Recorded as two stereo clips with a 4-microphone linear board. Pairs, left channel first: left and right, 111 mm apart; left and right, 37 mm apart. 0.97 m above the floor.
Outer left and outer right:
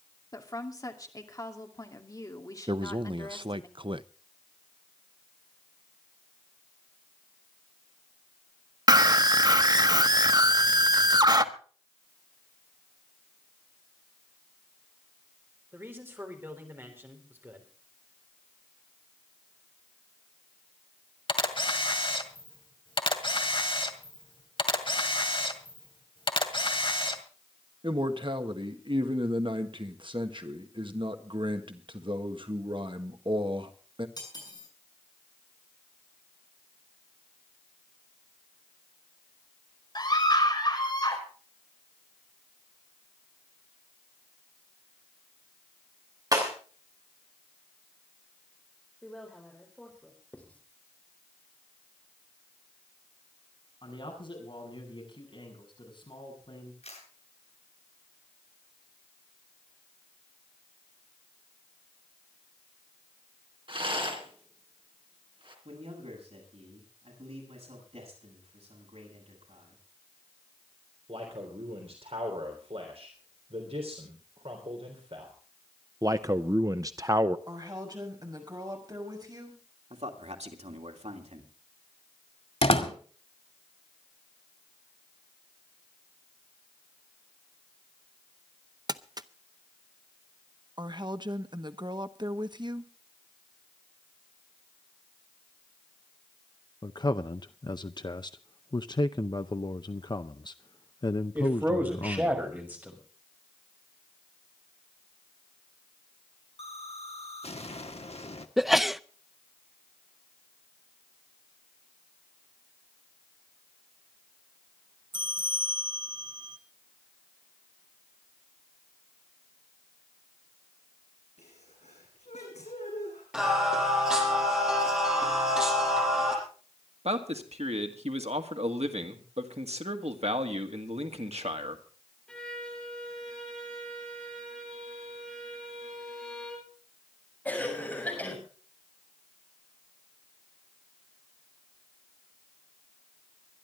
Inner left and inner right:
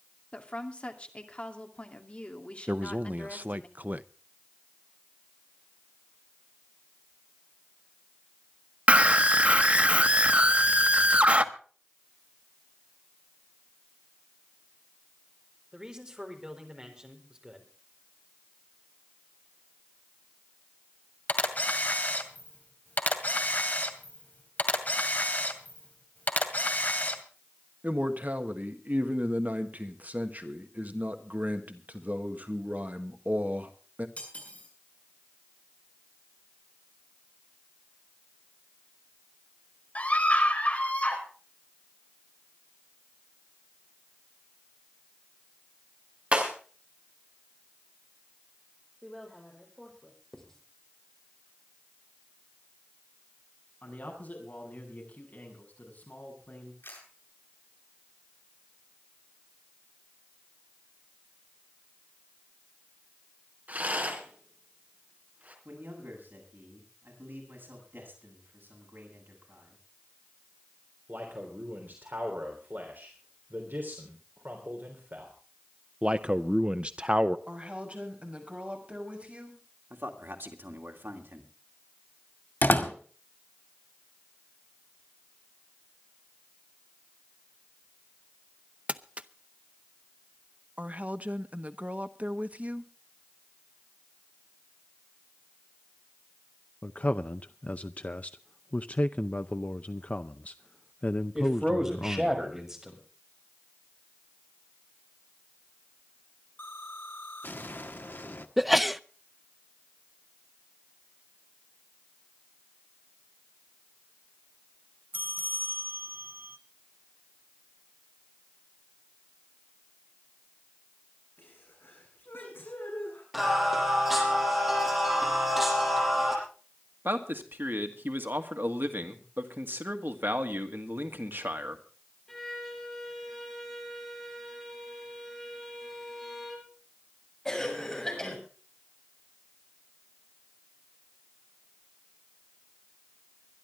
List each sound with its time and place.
0.3 s a woman speaking: 35° left (ahead or behind), 2.5 m
2.7 s a man speaking: 50° right (ahead or behind), 0.6 m
8.9 s a scream: 40° right (ahead or behind), 1.4 m
15.7 s a man speaking: 20° right (ahead or behind), 4 m
21.3 s a camera shutter: 50° left (ahead or behind), 2 m
27.8 s a man speaking: 50° right (ahead or behind), 1.5 m
34.2 s cutlery clinking: 40° left (ahead or behind), 7.5 m
40.0 s a scream: 40° left (ahead or behind), 5 m
46.3 s breaking glass: 35° right (ahead or behind), 5.5 m
49.0 s a woman speaking: 5° left (ahead or behind), 4.5 m
50.3 s writing: 15° left (ahead or behind), 3 m
53.8 s a man speaking: 50° left (ahead or behind), 7 m
56.8 s a camera shutter: 75° left (ahead or behind), 8.5 m
63.7 s a rattle: 50° right (ahead or behind), 3 m
65.7 s a man speaking: 70° right (ahead or behind), 8 m
71.1 s a man speaking: 60° right (ahead or behind), 3.5 m
76.0 s a man speaking: 30° right (ahead or behind), 0.6 m
77.5 s a woman speaking: 35° right (ahead or behind), 6 m
79.9 s a man speaking: 80° right, 3 m
82.6 s a door slam: 65° left (ahead or behind), 2 m
88.9 s crumpling: 35° right (ahead or behind), 0.6 m
90.8 s a woman speaking: 40° right (ahead or behind), 1.1 m
96.8 s a man speaking: 40° left (ahead or behind), 0.6 m
101.3 s a man speaking: 15° right (ahead or behind), 5.5 m
106.6 s an explosion: 70° left (ahead or behind), 1.4 m
108.6 s a sneeze: centre (ahead or behind), 0.5 m
115.1 s a bell: 45° right (ahead or behind), 1.3 m
121.4 s a sneeze: 85° left, 9.5 m
123.3 s singing: 5° right (ahead or behind), 6.5 m
127.0 s a man speaking: 70° right (ahead or behind), 2.0 m
132.3 s a violin: 5° left (ahead or behind), 7.5 m
137.4 s a cough: 15° left (ahead or behind), 7.5 m